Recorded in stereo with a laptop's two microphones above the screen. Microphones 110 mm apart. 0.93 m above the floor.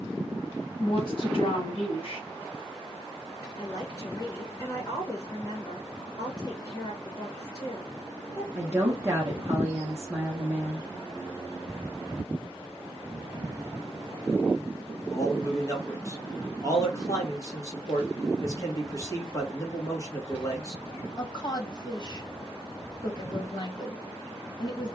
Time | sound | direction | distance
0.8 | a woman speaking | 50° left (ahead or behind) | 1.2 m
3.6 | a woman speaking | 35° left (ahead or behind) | 1.0 m
8.6 | a woman speaking | 15° right (ahead or behind) | 0.7 m
15.1 | a man speaking | 30° left (ahead or behind) | 1.0 m
21.2 | a woman speaking | 40° left (ahead or behind) | 0.9 m